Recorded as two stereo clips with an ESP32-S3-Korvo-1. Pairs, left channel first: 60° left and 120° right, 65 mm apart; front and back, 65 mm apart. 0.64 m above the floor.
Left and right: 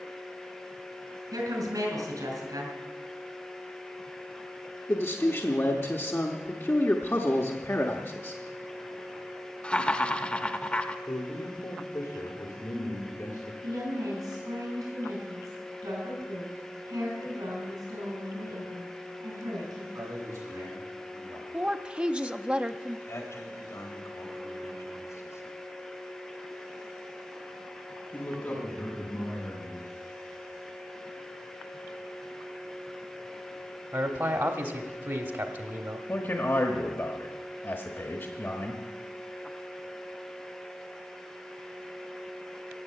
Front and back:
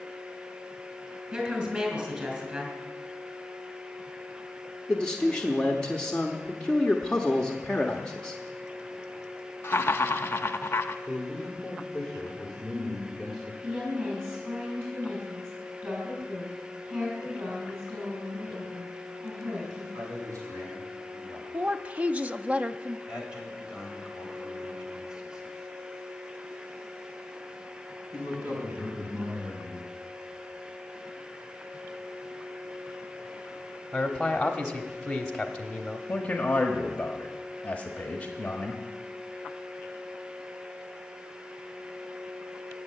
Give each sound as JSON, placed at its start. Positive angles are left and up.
{"t": 1.3, "sound": "a woman speaking", "azimuth_deg": -110, "distance_m": 4.5}
{"t": 4.9, "sound": "a man speaking", "azimuth_deg": 70, "distance_m": 0.9}
{"t": 9.6, "sound": "laughter", "azimuth_deg": 5, "distance_m": 0.6}
{"t": 11.1, "sound": "a man speaking", "azimuth_deg": 85, "distance_m": 1.9}
{"t": 13.6, "sound": "a woman speaking", "azimuth_deg": -115, "distance_m": 6.0}
{"t": 19.9, "sound": "a man speaking", "azimuth_deg": -150, "distance_m": 7.5}
{"t": 21.5, "sound": "a woman speaking", "azimuth_deg": -160, "distance_m": 0.5}
{"t": 23.1, "sound": "a man speaking", "azimuth_deg": 105, "distance_m": 3.0}
{"t": 28.1, "sound": "a man speaking", "azimuth_deg": 130, "distance_m": 5.5}
{"t": 33.9, "sound": "a man speaking", "azimuth_deg": -85, "distance_m": 1.1}
{"t": 36.1, "sound": "a man speaking", "azimuth_deg": 50, "distance_m": 1.2}